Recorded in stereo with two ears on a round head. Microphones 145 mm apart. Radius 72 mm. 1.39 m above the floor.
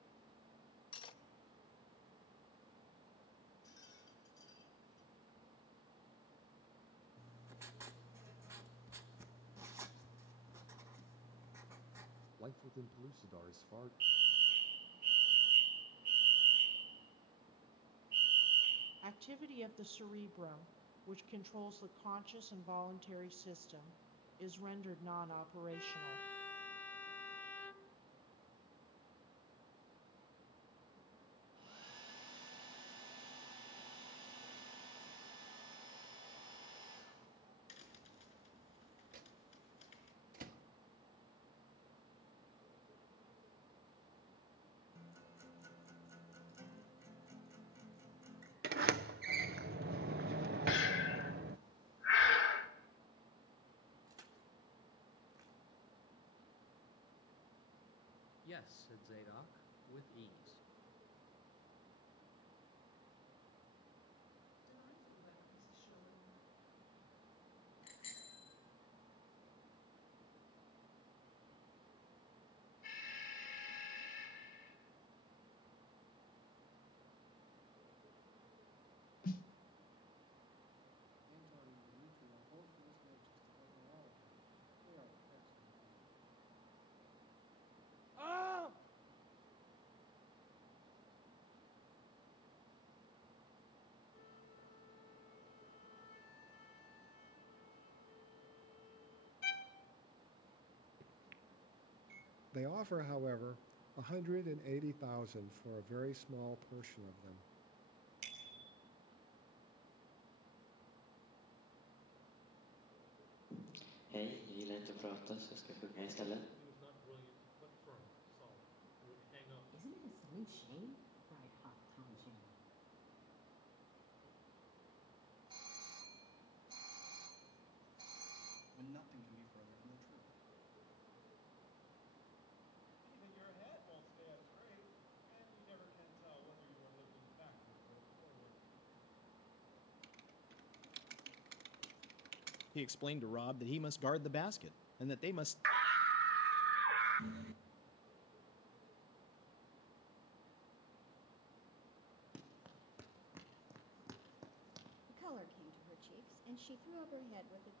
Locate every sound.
0.9 s cutlery clinking: 35° left (ahead or behind), 0.8 m
3.6 s a rattle: 25° left (ahead or behind), 4 m
7.2 s writing: 15° right (ahead or behind), 1.6 m
12.4 s a man speaking: 30° right (ahead or behind), 0.8 m
14.0 s a fire alarm: 65° right (ahead or behind), 2.5 m
19.0 s a woman speaking: 35° right (ahead or behind), 1.4 m
25.7 s a violin: 10° left (ahead or behind), 0.5 m
31.5 s a hair dryer: 30° right (ahead or behind), 8 m
37.7 s a crack: 45° left (ahead or behind), 4.5 m
39.1 s a microwave: 60° right (ahead or behind), 1.2 m
45.0 s a guitar: 20° right (ahead or behind), 2.5 m
48.6 s a sliding door: 65° right (ahead or behind), 1.0 m
50.7 s breathing: 90° left, 1.8 m
54.1 s crushing: 25° right (ahead or behind), 4 m
58.4 s a man speaking: 80° left, 1.2 m
64.7 s a woman speaking: 85° left, 7 m
67.8 s a bicycle bell: 40° left (ahead or behind), 8 m
72.8 s an alarm: 60° left (ahead or behind), 7 m
79.2 s a snare drum: 60° left (ahead or behind), 1.1 m
81.3 s a man speaking: 35° right (ahead or behind), 2.5 m
88.2 s a scream: 10° right (ahead or behind), 1.5 m
94.1 s a flute: 45° left (ahead or behind), 4 m
99.4 s a violin: 65° left (ahead or behind), 1.7 m
101.0 s a microwave: 70° right (ahead or behind), 1.2 m
102.5 s a man speaking: 60° right (ahead or behind), 0.7 m
108.2 s a bicycle bell: 50° right (ahead or behind), 6.5 m
113.5 s singing: 15° left (ahead or behind), 6.5 m
116.6 s a man speaking: 5° left (ahead or behind), 6 m
119.7 s a woman speaking: 20° right (ahead or behind), 2.5 m
125.5 s a doorbell: 30° right (ahead or behind), 2 m
128.7 s a man speaking: 45° right (ahead or behind), 2.5 m
133.0 s a man speaking: 45° left (ahead or behind), 6 m
140.0 s writing: 70° right (ahead or behind), 1.4 m
142.8 s a man speaking: 35° left (ahead or behind), 0.5 m
145.6 s a scream: 75° right (ahead or behind), 1.2 m
152.3 s running footsteps: 5° right (ahead or behind), 3.5 m; by 155.0 s 25° right (ahead or behind), 2.5 m
155.1 s a woman speaking: 35° right (ahead or behind), 1.7 m